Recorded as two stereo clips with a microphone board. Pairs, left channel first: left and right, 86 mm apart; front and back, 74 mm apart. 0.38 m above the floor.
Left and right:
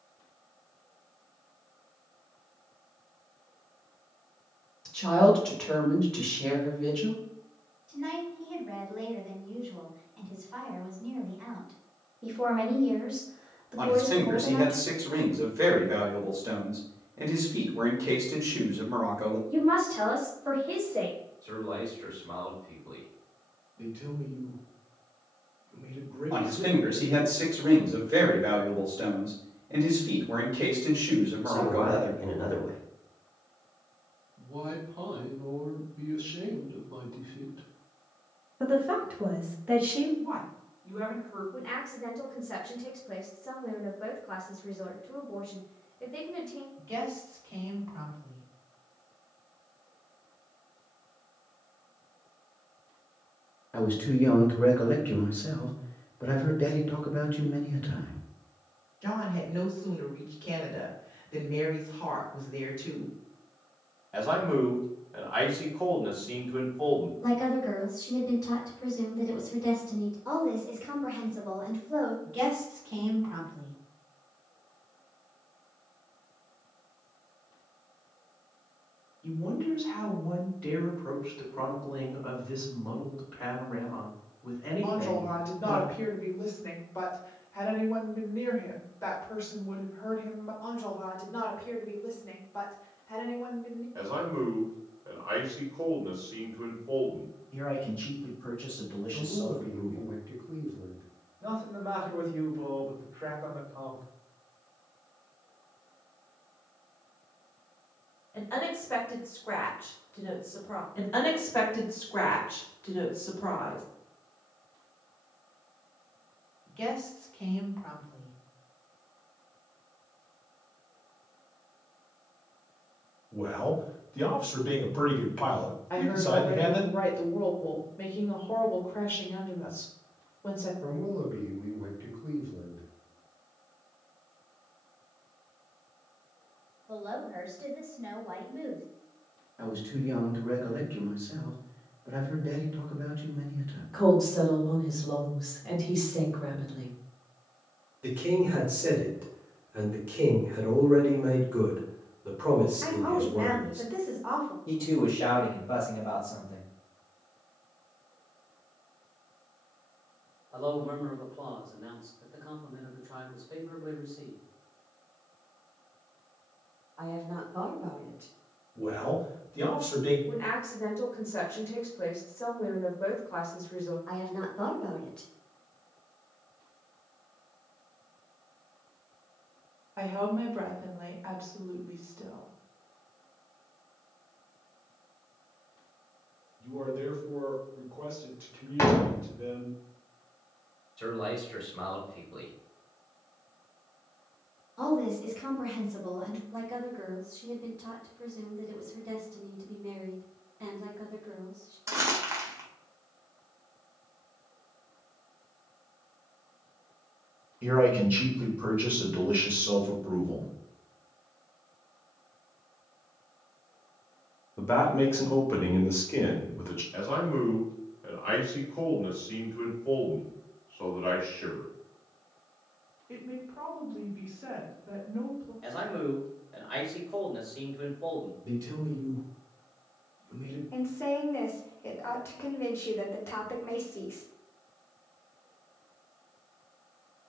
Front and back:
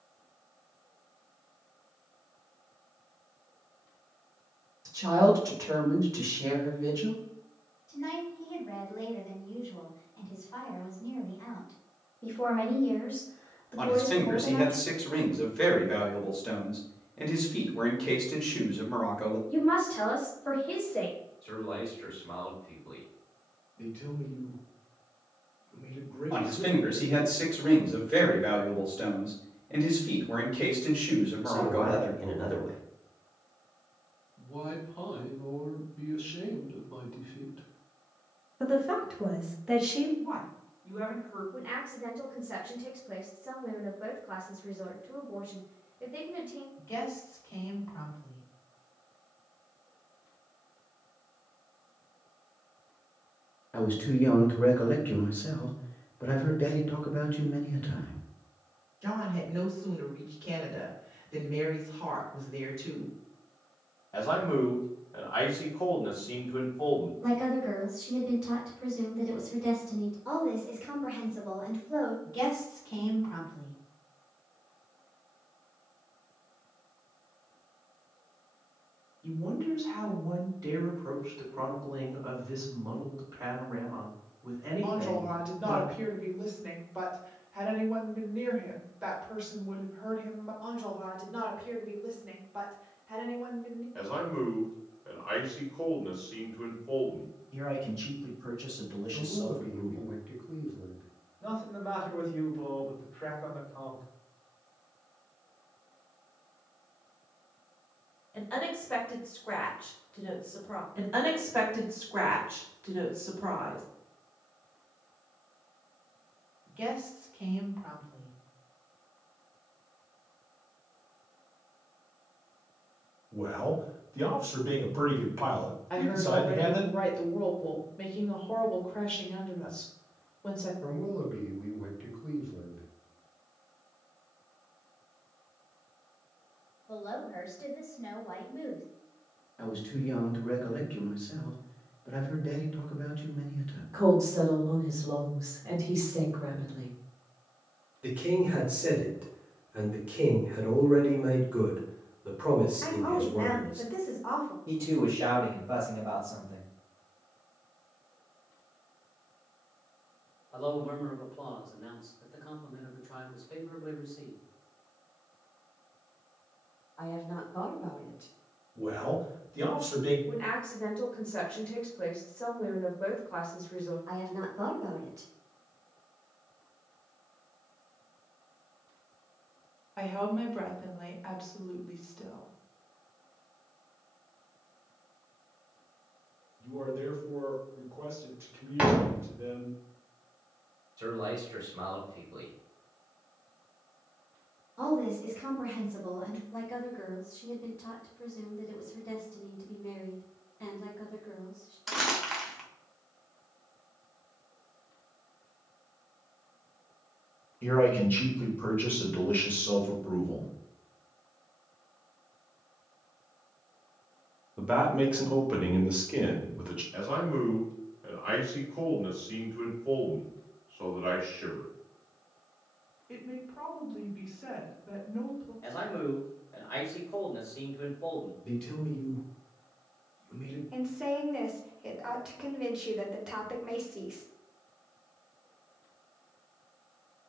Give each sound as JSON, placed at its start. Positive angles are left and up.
{"t": 4.8, "sound": "a woman speaking", "azimuth_deg": 170, "distance_m": 1.2}
{"t": 7.9, "sound": "a woman speaking", "azimuth_deg": -15, "distance_m": 2.0}
{"t": 12.2, "sound": "a woman speaking", "azimuth_deg": -25, "distance_m": 1.1}
{"t": 13.8, "sound": "a man speaking", "azimuth_deg": -75, "distance_m": 1.0}
{"t": 19.5, "sound": "a woman speaking", "azimuth_deg": -55, "distance_m": 1.5}
{"t": 21.4, "sound": "a man speaking", "azimuth_deg": -80, "distance_m": 1.7}
{"t": 23.8, "sound": "a man speaking", "azimuth_deg": -50, "distance_m": 1.2}
{"t": 26.3, "sound": "a man speaking", "azimuth_deg": -80, "distance_m": 1.5}
{"t": 31.4, "sound": "a man speaking", "azimuth_deg": 75, "distance_m": 0.9}
{"t": 34.4, "sound": "a woman speaking", "azimuth_deg": -65, "distance_m": 1.9}
{"t": 38.6, "sound": "a woman speaking", "azimuth_deg": -115, "distance_m": 0.8}
{"t": 40.2, "sound": "a woman speaking", "azimuth_deg": -110, "distance_m": 1.3}
{"t": 41.5, "sound": "a woman speaking", "azimuth_deg": 150, "distance_m": 0.9}
{"t": 46.8, "sound": "a woman speaking", "azimuth_deg": -50, "distance_m": 1.7}
{"t": 53.7, "sound": "a man speaking", "azimuth_deg": 40, "distance_m": 0.9}
{"t": 59.0, "sound": "a woman speaking", "azimuth_deg": 140, "distance_m": 1.8}
{"t": 64.1, "sound": "a man speaking", "azimuth_deg": -15, "distance_m": 1.7}
{"t": 67.2, "sound": "a woman speaking", "azimuth_deg": 110, "distance_m": 1.8}
{"t": 70.2, "sound": "a woman speaking", "azimuth_deg": -125, "distance_m": 1.5}
{"t": 72.2, "sound": "a woman speaking", "azimuth_deg": -20, "distance_m": 1.2}
{"t": 79.2, "sound": "a woman speaking", "azimuth_deg": 160, "distance_m": 1.9}
{"t": 84.8, "sound": "a woman speaking", "azimuth_deg": 110, "distance_m": 1.2}
{"t": 90.6, "sound": "a woman speaking", "azimuth_deg": 115, "distance_m": 1.2}
{"t": 94.0, "sound": "a man speaking", "azimuth_deg": -100, "distance_m": 1.3}
{"t": 97.5, "sound": "a man speaking", "azimuth_deg": 155, "distance_m": 1.7}
{"t": 99.1, "sound": "a man speaking", "azimuth_deg": -110, "distance_m": 1.6}
{"t": 101.4, "sound": "a man speaking", "azimuth_deg": -75, "distance_m": 1.7}
{"t": 108.3, "sound": "a woman speaking", "azimuth_deg": 55, "distance_m": 1.1}
{"t": 111.0, "sound": "a woman speaking", "azimuth_deg": 135, "distance_m": 1.2}
{"t": 116.7, "sound": "a woman speaking", "azimuth_deg": 140, "distance_m": 1.0}
{"t": 123.3, "sound": "a man speaking", "azimuth_deg": 155, "distance_m": 1.5}
{"t": 125.9, "sound": "a woman speaking", "azimuth_deg": 65, "distance_m": 1.0}
{"t": 130.8, "sound": "a man speaking", "azimuth_deg": -100, "distance_m": 1.5}
{"t": 136.9, "sound": "a woman speaking", "azimuth_deg": -35, "distance_m": 1.7}
{"t": 139.6, "sound": "a man speaking", "azimuth_deg": -65, "distance_m": 1.2}
{"t": 143.9, "sound": "a woman speaking", "azimuth_deg": 180, "distance_m": 1.3}
{"t": 148.0, "sound": "a man speaking", "azimuth_deg": -130, "distance_m": 1.2}
{"t": 152.8, "sound": "a woman speaking", "azimuth_deg": -30, "distance_m": 1.0}
{"t": 154.7, "sound": "a man speaking", "azimuth_deg": 125, "distance_m": 1.7}
{"t": 160.5, "sound": "a man speaking", "azimuth_deg": -80, "distance_m": 1.6}
{"t": 167.0, "sound": "a woman speaking", "azimuth_deg": -45, "distance_m": 1.7}
{"t": 168.8, "sound": "a man speaking", "azimuth_deg": 135, "distance_m": 2.0}
{"t": 170.3, "sound": "a woman speaking", "azimuth_deg": 60, "distance_m": 1.0}
{"t": 174.1, "sound": "a woman speaking", "azimuth_deg": 165, "distance_m": 1.2}
{"t": 180.0, "sound": "a woman speaking", "azimuth_deg": -80, "distance_m": 0.9}
{"t": 186.6, "sound": "a man speaking", "azimuth_deg": -145, "distance_m": 1.0}
{"t": 188.8, "sound": "a door slam", "azimuth_deg": 115, "distance_m": 0.7}
{"t": 191.0, "sound": "a man speaking", "azimuth_deg": 175, "distance_m": 1.4}
{"t": 194.8, "sound": "a woman speaking", "azimuth_deg": -160, "distance_m": 1.4}
{"t": 196.5, "sound": "a woman speaking", "azimuth_deg": -30, "distance_m": 1.1}
{"t": 201.9, "sound": "crumpling", "azimuth_deg": -95, "distance_m": 0.8}
{"t": 207.6, "sound": "a man speaking", "azimuth_deg": -40, "distance_m": 1.0}
{"t": 214.6, "sound": "a man speaking", "azimuth_deg": 115, "distance_m": 0.9}
{"t": 216.9, "sound": "a man speaking", "azimuth_deg": 140, "distance_m": 1.7}
{"t": 223.1, "sound": "a woman speaking", "azimuth_deg": -85, "distance_m": 1.3}
{"t": 225.6, "sound": "a man speaking", "azimuth_deg": 0, "distance_m": 1.4}
{"t": 228.4, "sound": "a man speaking", "azimuth_deg": -75, "distance_m": 2.0}
{"t": 230.7, "sound": "a woman speaking", "azimuth_deg": 105, "distance_m": 0.9}